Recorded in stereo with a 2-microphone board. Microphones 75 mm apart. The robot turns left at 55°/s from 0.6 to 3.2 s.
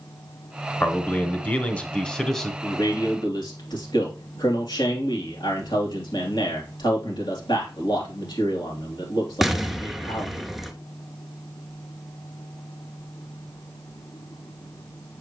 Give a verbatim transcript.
Probably in the dealings of these citizens. Radio Disco. Colonel Shang Li, our intelligence man there, teleprinted us back a lot of material on them that looks like power.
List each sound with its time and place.
0.8 s a man speaking: 20° left (ahead or behind), 1.0 m; by 2.5 s 5° left (ahead or behind), 1.0 m
2.6 s a man speaking: 125° left, 3.5 m; by 10.4 s 90° left, 3.5 m
9.4 s an explosion: 5° right (ahead or behind), 0.8 m